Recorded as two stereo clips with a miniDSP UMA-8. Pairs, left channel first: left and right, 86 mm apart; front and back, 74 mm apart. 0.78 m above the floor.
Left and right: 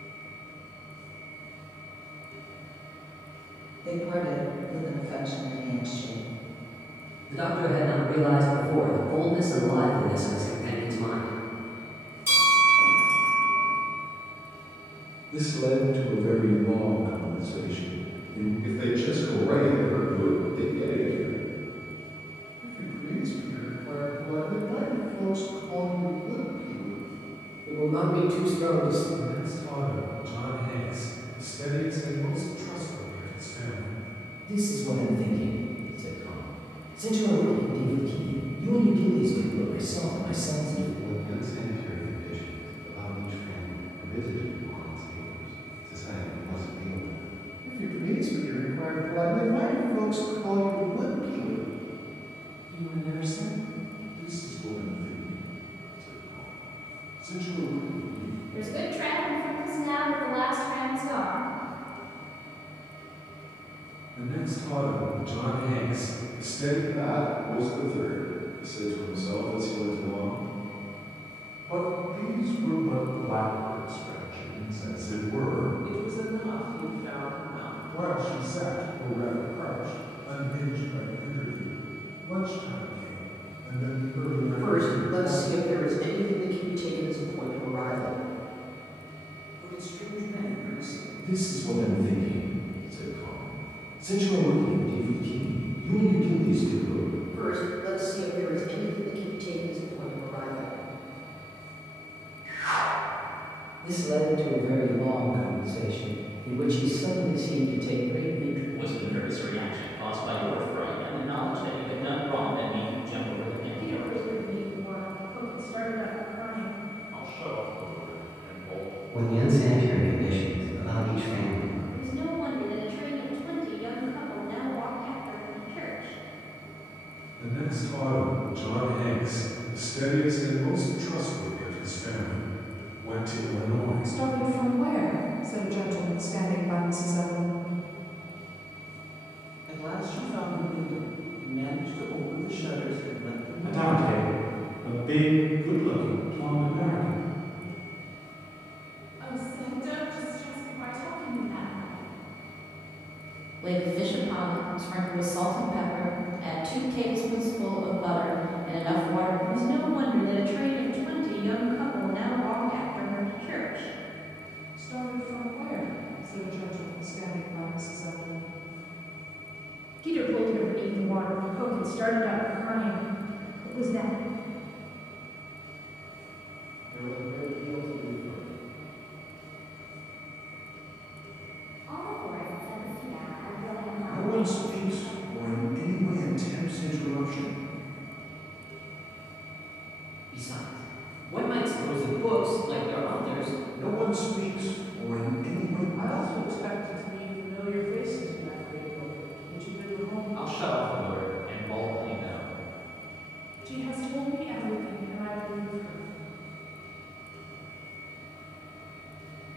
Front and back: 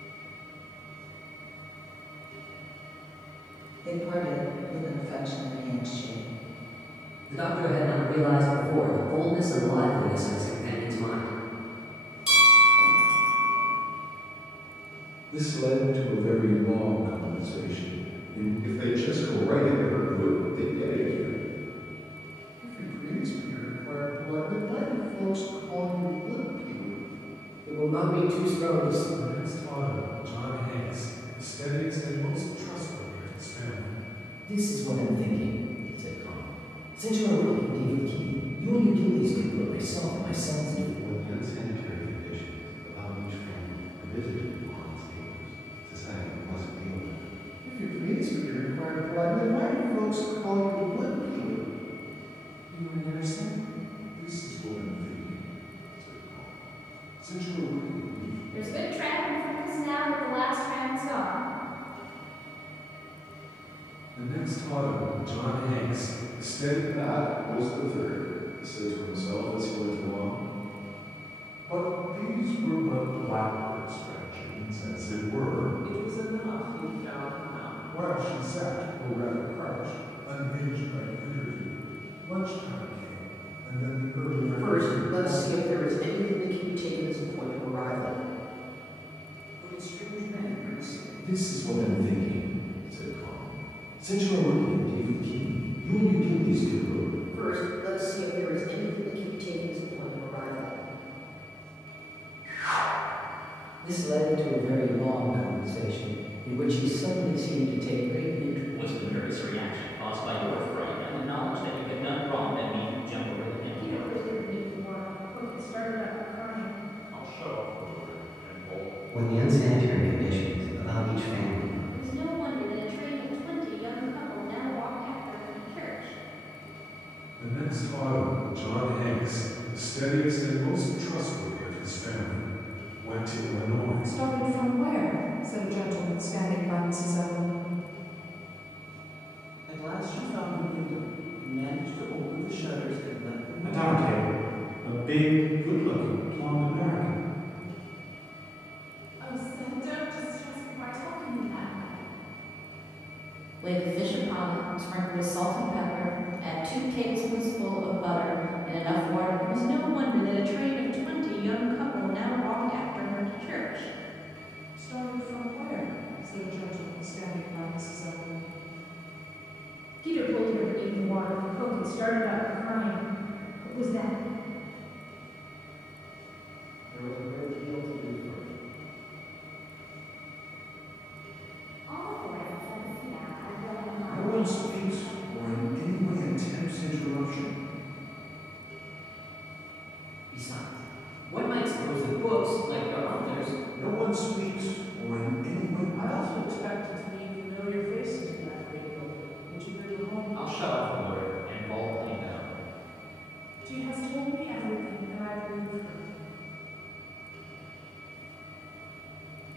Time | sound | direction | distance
3.8 | a woman speaking | 75° right | 1.0 m
7.3 | a man speaking | 35° left | 1.1 m
12.3 | a bell | 110° right | 0.9 m
15.3 | a man speaking | 35° left | 0.7 m
18.6 | a man speaking | 25° right | 1.7 m
22.6 | a man speaking | 95° right | 0.7 m
27.7 | a man speaking | 80° right | 0.7 m
29.1 | a man speaking | 45° right | 1.0 m
34.5 | a man speaking | 65° right | 0.8 m
41.0 | a man speaking | 130° left | 0.8 m
47.6 | a man speaking | 170° right | 1.2 m
52.7 | a woman speaking | 25° right | 0.6 m
54.1 | a man speaking | 55° right | 0.9 m
58.5 | a woman speaking | 110° right | 0.5 m
64.2 | a man speaking | 15° left | 1.3 m
66.9 | a man speaking | 30° right | 1.4 m
71.7 | a man speaking | 45° right | 1.6 m
75.8 | a woman speaking | 30° right | 1.4 m
77.9 | a man speaking | 110° left | 0.7 m
84.3 | a man speaking | 50° left | 1.2 m
89.6 | a man speaking | 155° left | 0.8 m
91.2 | a man speaking | 40° right | 1.6 m
97.1 | a man speaking | 10° left | 1.1 m
102.5 | a whoosh | 115° left | 0.9 m
103.8 | a man speaking | 80° right | 0.7 m
108.7 | a man speaking | 55° right | 0.5 m
113.8 | a woman speaking | 25° right | 1.3 m
117.1 | a man speaking | 60° right | 1.8 m
119.1 | a man speaking | 35° right | 1.7 m
121.9 | a woman speaking | 135° left | 0.6 m
127.4 | a man speaking | 10° left | 1.4 m
134.0 | a woman speaking | 40° left | 0.6 m
139.7 | a woman speaking | 15° right | 1.2 m
143.6 | a man speaking | 60° left | 0.8 m
149.2 | a woman speaking | 20° left | 0.9 m
153.6 | a woman speaking | 140° right | 0.5 m
159.4 | a woman speaking | 95° right | 0.6 m
164.8 | a woman speaking | 60° left | 0.9 m
170.0 | a woman speaking | 5° left | 0.6 m
176.8 | a man speaking | straight ahead | 1.7 m
181.9 | a woman speaking | 20° right | 1.2 m
184.1 | a man speaking | 5° right | 0.9 m
190.3 | a man speaking | 10° right | 0.9 m
193.8 | a man speaking | 170° right | 0.6 m
195.9 | a woman speaking | 40° right | 1.5 m
200.3 | a man speaking | 155° left | 0.6 m
203.7 | a woman speaking | 10° right | 0.7 m